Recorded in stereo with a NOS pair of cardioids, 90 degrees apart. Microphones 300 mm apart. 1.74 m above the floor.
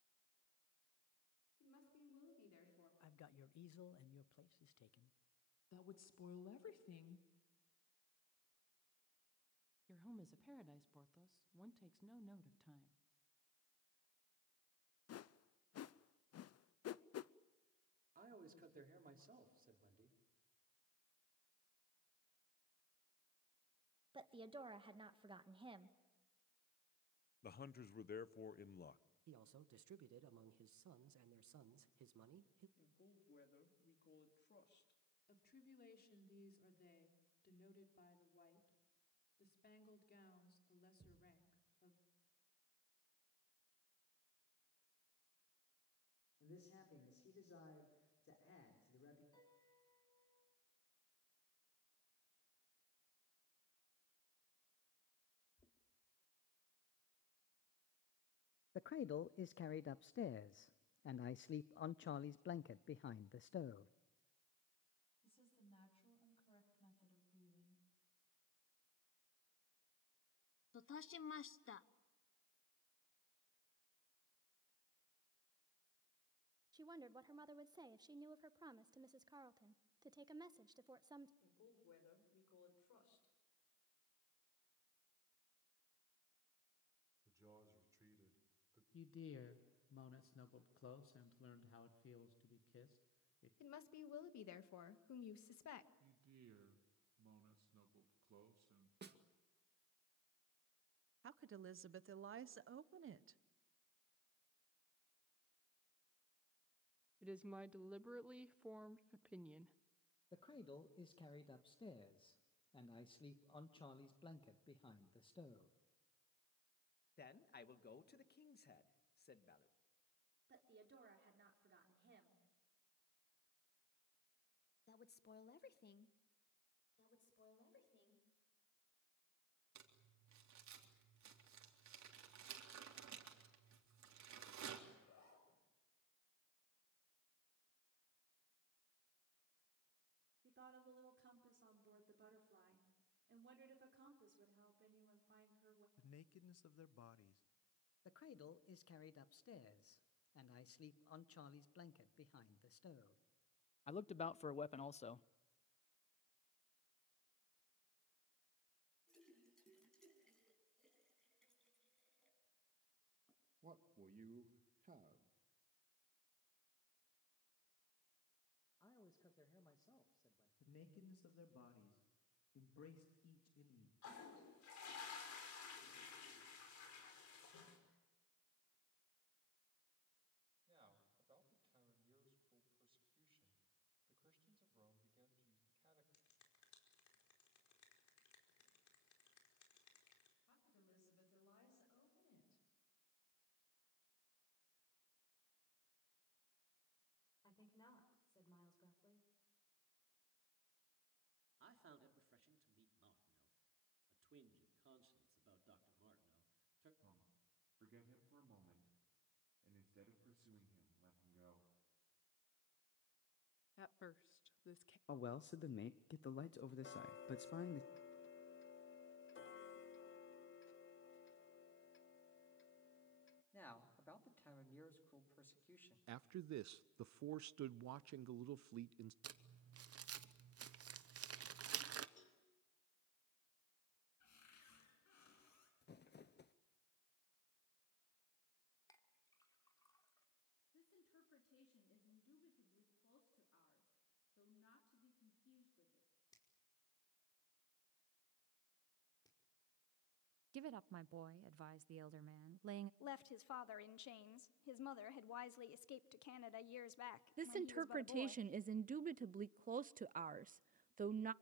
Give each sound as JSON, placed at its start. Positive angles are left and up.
{"t": 1.6, "sound": "a woman speaking", "azimuth_deg": 65, "distance_m": 6.5}
{"t": 3.0, "sound": "a man speaking", "azimuth_deg": 65, "distance_m": 1.2}
{"t": 5.7, "sound": "a woman speaking", "azimuth_deg": 60, "distance_m": 2.0}
{"t": 9.9, "sound": "a woman speaking", "azimuth_deg": 0, "distance_m": 1.3}
{"t": 15.1, "sound": "a whoosh", "azimuth_deg": 55, "distance_m": 0.7}
{"t": 18.1, "sound": "a man speaking", "azimuth_deg": -30, "distance_m": 5.5}
{"t": 24.1, "sound": "a woman speaking", "azimuth_deg": -15, "distance_m": 2.5}
{"t": 27.4, "sound": "a man speaking", "azimuth_deg": 35, "distance_m": 1.0}
{"t": 29.3, "sound": "a man speaking", "azimuth_deg": -65, "distance_m": 1.8}
{"t": 32.8, "sound": "a woman speaking", "azimuth_deg": 35, "distance_m": 4.0}
{"t": 35.3, "sound": "a woman speaking", "azimuth_deg": 30, "distance_m": 4.0}
{"t": 41.0, "sound": "a thud", "azimuth_deg": -35, "distance_m": 3.5}
{"t": 46.4, "sound": "a man speaking", "azimuth_deg": 45, "distance_m": 5.0}
{"t": 49.3, "sound": "a piano", "azimuth_deg": 15, "distance_m": 5.0}
{"t": 55.6, "sound": "knocking", "azimuth_deg": 20, "distance_m": 3.0}
{"t": 58.8, "sound": "a man speaking", "azimuth_deg": 40, "distance_m": 0.6}
{"t": 65.2, "sound": "a woman speaking", "azimuth_deg": 20, "distance_m": 8.5}
{"t": 70.7, "sound": "a woman speaking", "azimuth_deg": 45, "distance_m": 1.2}
{"t": 76.7, "sound": "a woman speaking", "azimuth_deg": -15, "distance_m": 1.4}
{"t": 81.4, "sound": "a woman speaking", "azimuth_deg": 70, "distance_m": 6.5}
{"t": 87.2, "sound": "a man speaking", "azimuth_deg": -10, "distance_m": 7.5}
{"t": 88.9, "sound": "a man speaking", "azimuth_deg": 45, "distance_m": 1.8}
{"t": 93.6, "sound": "a woman speaking", "azimuth_deg": 70, "distance_m": 1.9}
{"t": 96.0, "sound": "a man speaking", "azimuth_deg": -60, "distance_m": 2.5}
{"t": 99.0, "sound": "a snare drum", "azimuth_deg": -35, "distance_m": 2.0}
{"t": 101.2, "sound": "a woman speaking", "azimuth_deg": -45, "distance_m": 1.0}
{"t": 107.2, "sound": "a woman speaking", "azimuth_deg": -5, "distance_m": 1.1}
{"t": 110.3, "sound": "a man speaking", "azimuth_deg": 15, "distance_m": 1.6}
{"t": 117.2, "sound": "a man speaking", "azimuth_deg": 35, "distance_m": 1.9}
{"t": 120.5, "sound": "a woman speaking", "azimuth_deg": -35, "distance_m": 4.5}
{"t": 124.9, "sound": "a woman speaking", "azimuth_deg": 35, "distance_m": 1.4}
{"t": 127.0, "sound": "a woman speaking", "azimuth_deg": 40, "distance_m": 8.5}
{"t": 129.8, "sound": "crumpling", "azimuth_deg": -65, "distance_m": 3.5}
{"t": 134.9, "sound": "a zipper", "azimuth_deg": 65, "distance_m": 7.5}
{"t": 140.4, "sound": "a woman speaking", "azimuth_deg": -40, "distance_m": 4.5}
{"t": 146.0, "sound": "a man speaking", "azimuth_deg": 55, "distance_m": 1.0}
{"t": 148.1, "sound": "a man speaking", "azimuth_deg": 50, "distance_m": 1.5}
{"t": 153.9, "sound": "a man speaking", "azimuth_deg": 20, "distance_m": 0.6}
{"t": 159.1, "sound": "a splash", "azimuth_deg": 0, "distance_m": 6.5}
{"t": 163.6, "sound": "a man speaking", "azimuth_deg": -25, "distance_m": 2.5}
{"t": 168.8, "sound": "a man speaking", "azimuth_deg": 10, "distance_m": 2.5}
{"t": 170.6, "sound": "a man speaking", "azimuth_deg": 50, "distance_m": 2.5}
{"t": 174.0, "sound": "a toilet flushing", "azimuth_deg": 65, "distance_m": 6.0}
{"t": 180.7, "sound": "a man speaking", "azimuth_deg": -15, "distance_m": 8.5}
{"t": 186.1, "sound": "a finger snap", "azimuth_deg": 70, "distance_m": 5.0}
{"t": 190.5, "sound": "a woman speaking", "azimuth_deg": 65, "distance_m": 8.0}
{"t": 197.4, "sound": "a woman speaking", "azimuth_deg": 15, "distance_m": 5.5}
{"t": 201.6, "sound": "a man speaking", "azimuth_deg": -45, "distance_m": 3.5}
{"t": 207.0, "sound": "a man speaking", "azimuth_deg": -40, "distance_m": 4.0}
{"t": 213.8, "sound": "a woman speaking", "azimuth_deg": 40, "distance_m": 0.9}
{"t": 215.1, "sound": "a man speaking", "azimuth_deg": 35, "distance_m": 0.7}
{"t": 216.8, "sound": "ticking", "azimuth_deg": 40, "distance_m": 1.2}
{"t": 223.5, "sound": "a man speaking", "azimuth_deg": 5, "distance_m": 4.0}
{"t": 226.1, "sound": "a man speaking", "azimuth_deg": -65, "distance_m": 0.6}
{"t": 229.2, "sound": "crumpling", "azimuth_deg": -50, "distance_m": 1.2}
{"t": 232.2, "sound": "a cowbell", "azimuth_deg": 25, "distance_m": 8.5}
{"t": 234.2, "sound": "a cupboard door", "azimuth_deg": 70, "distance_m": 7.0}
{"t": 235.8, "sound": "crumpling", "azimuth_deg": 35, "distance_m": 1.0}
{"t": 238.9, "sound": "a clink", "azimuth_deg": 10, "distance_m": 3.0}
{"t": 240.7, "sound": "a woman speaking", "azimuth_deg": 50, "distance_m": 4.0}
{"t": 246.3, "sound": "a finger snap", "azimuth_deg": 15, "distance_m": 5.0}
{"t": 250.5, "sound": "a woman speaking", "azimuth_deg": -50, "distance_m": 0.6}
{"t": 253.0, "sound": "a woman speaking", "azimuth_deg": 70, "distance_m": 1.1}
{"t": 257.4, "sound": "a woman speaking", "azimuth_deg": -30, "distance_m": 0.6}